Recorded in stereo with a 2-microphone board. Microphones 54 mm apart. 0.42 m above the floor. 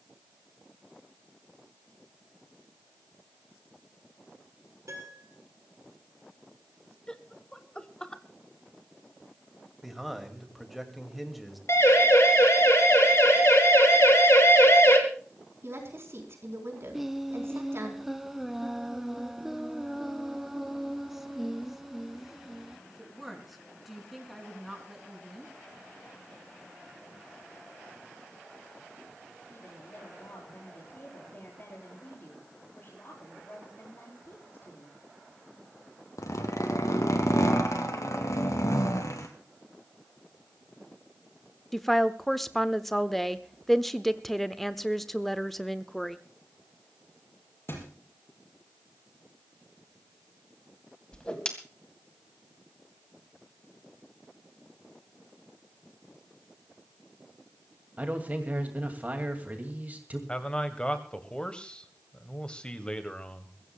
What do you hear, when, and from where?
4.9 s a piano: 80° right, 4 m
7.1 s laughter: 15° left (ahead or behind), 1.2 m
9.8 s a man speaking: centre (ahead or behind), 2.5 m
11.7 s a siren: 60° left (ahead or behind), 4.5 m; by 15.0 s 55° left (ahead or behind), 2.5 m
15.6 s a woman speaking: 55° right (ahead or behind), 4.5 m
16.9 s singing: 5° right (ahead or behind), 0.8 m
22.9 s a woman speaking: centre (ahead or behind), 4 m
29.5 s a woman speaking: 45° left (ahead or behind), 8 m
36.2 s a zipper: 85° left, 2.5 m
41.7 s a woman speaking: 5° left (ahead or behind), 0.8 m
47.7 s a thud: 50° left (ahead or behind), 5 m
51.1 s a whoosh: 15° left (ahead or behind), 2.5 m
58.0 s a man speaking: 30° right (ahead or behind), 2.5 m
60.3 s a man speaking: 20° left (ahead or behind), 1.7 m